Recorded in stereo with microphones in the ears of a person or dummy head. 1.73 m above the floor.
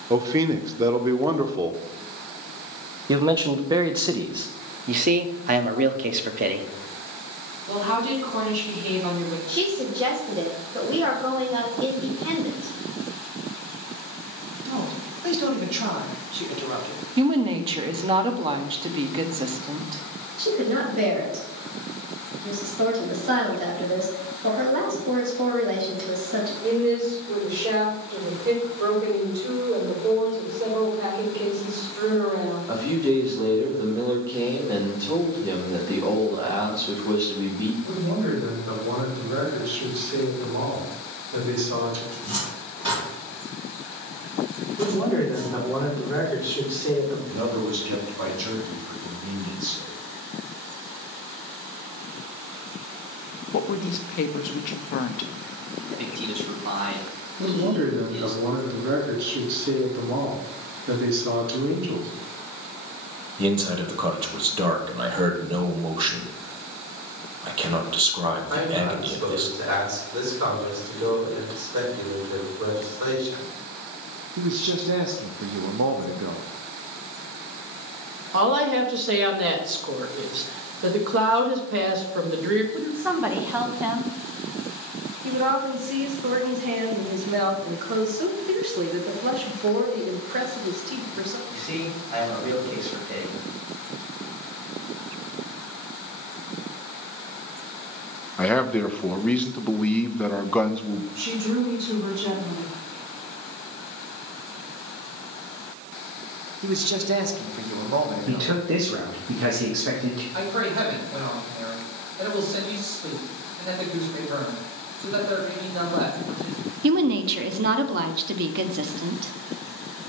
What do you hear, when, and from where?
0.1 s a man speaking: 20° right (ahead or behind), 0.6 m
3.1 s a man speaking: 20° right (ahead or behind), 0.5 m
4.9 s a man speaking: 45° right (ahead or behind), 0.6 m
7.7 s a woman speaking: 70° right (ahead or behind), 3 m
9.5 s a woman speaking: 25° right (ahead or behind), 2 m
14.7 s a man speaking: 60° right (ahead or behind), 2 m
17.2 s a woman speaking: 30° right (ahead or behind), 0.5 m
20.4 s a woman speaking: 40° right (ahead or behind), 2.5 m
26.6 s a woman speaking: 60° right (ahead or behind), 4 m
32.7 s a man speaking: 20° right (ahead or behind), 1.7 m
37.8 s a man speaking: 80° right, 3.5 m
42.1 s a cupboard door: 25° right (ahead or behind), 2.5 m
44.8 s a man speaking: 10° right (ahead or behind), 2.5 m
47.3 s a man speaking: 80° right, 2 m
53.5 s a woman speaking: 50° left (ahead or behind), 0.5 m
55.9 s a man speaking: 45° right (ahead or behind), 1.6 m
57.4 s a man speaking: 65° right (ahead or behind), 3 m
63.4 s a man speaking: 25° right (ahead or behind), 0.9 m
68.5 s a man speaking: 65° right (ahead or behind), 4 m
74.4 s a man speaking: 70° right (ahead or behind), 0.5 m
78.3 s a woman speaking: 60° right (ahead or behind), 1.0 m
82.7 s a woman speaking: 5° right (ahead or behind), 0.9 m
85.2 s a woman speaking: 45° right (ahead or behind), 1.3 m
91.5 s a man speaking: 35° right (ahead or behind), 3 m
98.4 s a man speaking: 10° left (ahead or behind), 0.5 m
101.2 s a woman speaking: 65° right (ahead or behind), 3.5 m
106.6 s a man speaking: 55° right (ahead or behind), 0.9 m
108.3 s a man speaking: 75° right (ahead or behind), 0.9 m
110.3 s a man speaking: 75° right (ahead or behind), 4 m
116.8 s a woman speaking: 55° right (ahead or behind), 0.6 m